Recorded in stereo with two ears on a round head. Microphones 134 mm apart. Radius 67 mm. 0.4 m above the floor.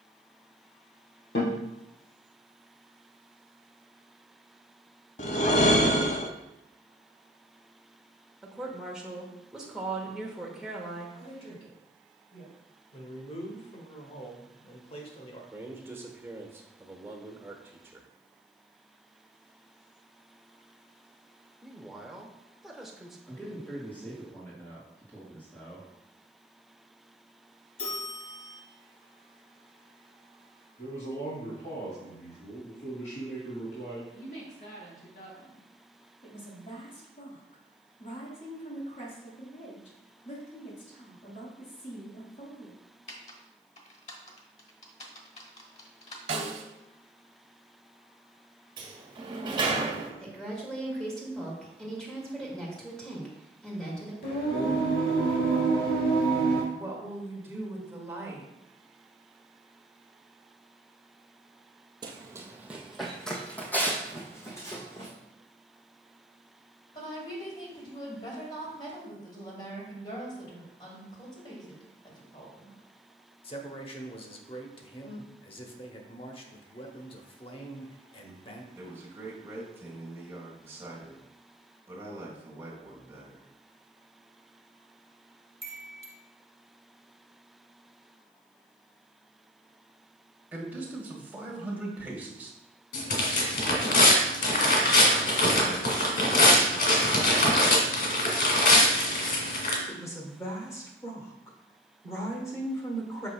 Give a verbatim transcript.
A court-martial was called near Fort Caroline. Yeah. When removed from her home and placed on the ark. Strange disappearance of a London art teacher. Meanwhile, let us consider. I'm getting fairly safe upon it now. He told us now. There was a longer pause than usual before the shoemaker replied. You make sad into that. It was a vast rock, rising from the crest of the ridge, lifting its top above the sea of foliage. It gradually increased in bulk, and he transferred it next to a tank, and then to the... What will you do with the light? But I really think that you would better not meddle with little American girls that are uncultivated, as you call them. Separation was as great to him as if they had marched with weapons of flame and back. There was a great red thing in the yard beside her, but I liked the white one better. At a distance of five hundred paces. It was a vast rock rising from the crest.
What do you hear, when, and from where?
1.4 s a guitar: 90° left, 2.5 m
5.2 s a whoosh: 50° left (ahead or behind), 0.6 m
8.4 s a woman speaking: 5° right (ahead or behind), 1.0 m
11.2 s a woman speaking: 45° left (ahead or behind), 2.5 m
12.9 s a man speaking: 40° left (ahead or behind), 1.0 m
15.5 s a man speaking: 15° right (ahead or behind), 0.8 m
21.6 s a man speaking: centre (ahead or behind), 0.9 m
23.3 s a man speaking: 10° left (ahead or behind), 1.9 m
27.8 s a bell: 50° left (ahead or behind), 2.5 m
30.8 s a man speaking: 55° left (ahead or behind), 2.5 m
34.1 s a woman speaking: 65° left (ahead or behind), 2.5 m
36.2 s a woman speaking: 50° left (ahead or behind), 2.5 m
43.1 s typing on a keyboard: 50° left (ahead or behind), 1.2 m
46.3 s a snare drum: 50° right (ahead or behind), 1.5 m
48.8 s a sliding door: 35° right (ahead or behind), 1.4 m
50.2 s a woman speaking: 5° left (ahead or behind), 1.7 m
54.2 s singing: 80° left, 2.5 m
56.7 s a woman speaking: 15° right (ahead or behind), 1.4 m
62.0 s running footsteps: 30° right (ahead or behind), 0.8 m; by 65.1 s 25° left (ahead or behind), 1.9 m
66.9 s a woman speaking: 30° left (ahead or behind), 2.5 m
73.4 s a man speaking: 40° left (ahead or behind), 1.0 m
78.7 s a man speaking: 15° right (ahead or behind), 1.9 m
85.6 s a chime: 20° right (ahead or behind), 0.9 m
90.5 s a man speaking: 10° right (ahead or behind), 1.1 m
92.9 s tearing paper: 75° left (ahead or behind), 1.7 m
99.9 s a woman speaking: 20° left (ahead or behind), 1.3 m